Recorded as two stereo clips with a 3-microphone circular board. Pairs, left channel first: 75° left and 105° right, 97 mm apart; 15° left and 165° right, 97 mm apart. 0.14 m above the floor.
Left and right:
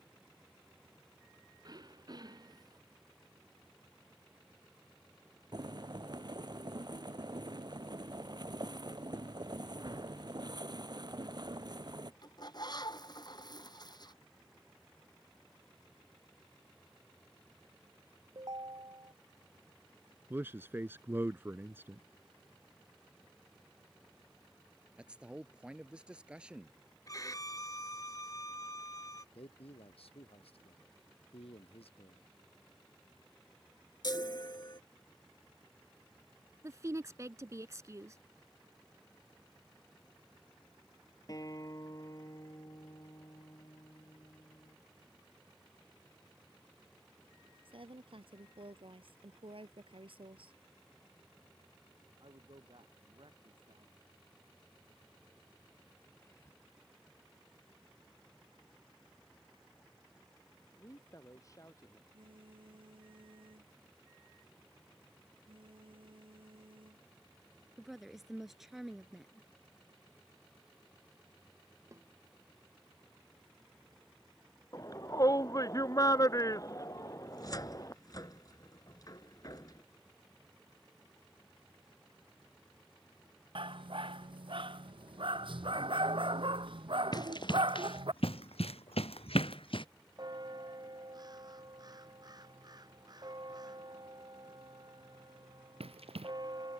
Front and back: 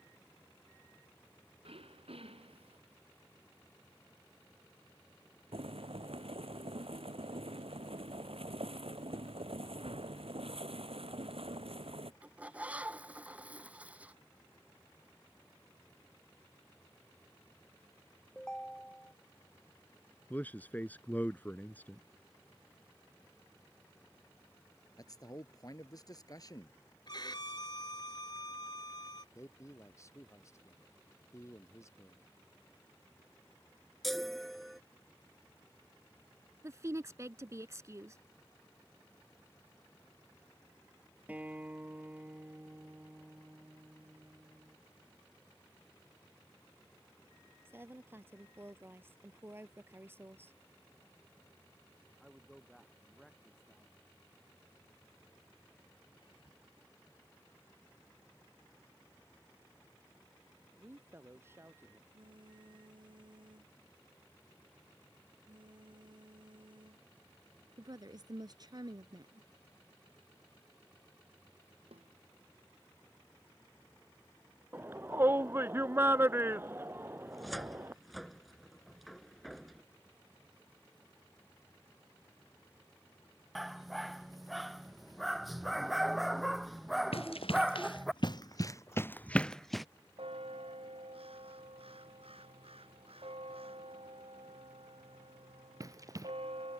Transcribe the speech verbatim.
Felicia's face glowed for an instant. That's the whole point of this discussion. They'd be like sweethearts together, he and his girl. The Phoenix begged to be excused. Serve in a platter with boiled rice and pour over a curry sauce. I would go back and wreck this stuff. Three fellows shouting. Your brother is the most charming of men. Oh, the humanities!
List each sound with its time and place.
1.6 s throat clearing: 150° right
5.5 s boiling: 150° right
12.2 s a bird: 120° left
18.4 s a ringtone: 65° right
20.3 s a man speaking: 50° right
25.0 s a man speaking: 25° right
27.1 s a violin: 35° left
29.4 s a man speaking: 75° left
34.0 s a chime: 105° left
36.6 s a woman speaking: 135° right
41.3 s a guitar: 120° left
47.6 s a woman speaking: 100° right
52.2 s a man speaking: 75° right
56.2 s whispering: 20° left
60.8 s a woman speaking: 130° left
62.1 s a phone buzzing: 130° right
67.8 s a woman speaking: 170° left
71.9 s a snare drum: 165° right
74.7 s a shout: 130° left
77.3 s a cupboard door: 105° left
83.5 s a dog barking: 75° right
87.1 s running footsteps: 30° left; by 89.8 s 105° left
90.2 s a bell: 150° right
95.8 s running footsteps: 110° right